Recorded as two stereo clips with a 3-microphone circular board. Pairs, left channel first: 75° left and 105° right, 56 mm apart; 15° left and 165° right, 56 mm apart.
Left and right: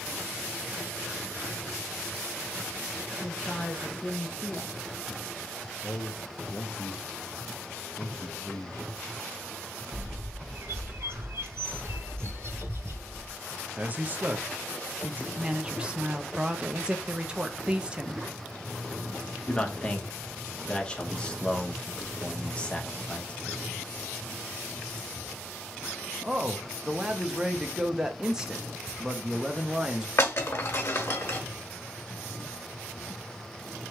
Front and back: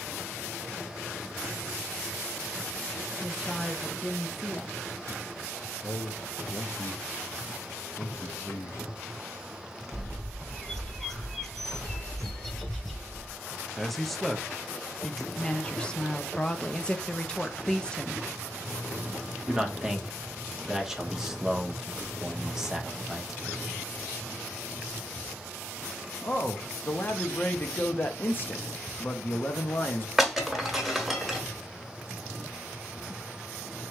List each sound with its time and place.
3.2 s a woman speaking: 90° left, 0.6 m
5.8 s a man speaking: 45° left, 0.6 m
9.9 s a bird: 70° right, 0.5 m
13.8 s a man speaking: 70° right, 0.6 m
15.4 s a woman speaking: 45° right, 0.6 m
19.5 s a man speaking: 120° left, 0.8 m
26.2 s a man speaking: 30° right, 0.7 m
30.2 s breaking glass: 110° left, 1.1 m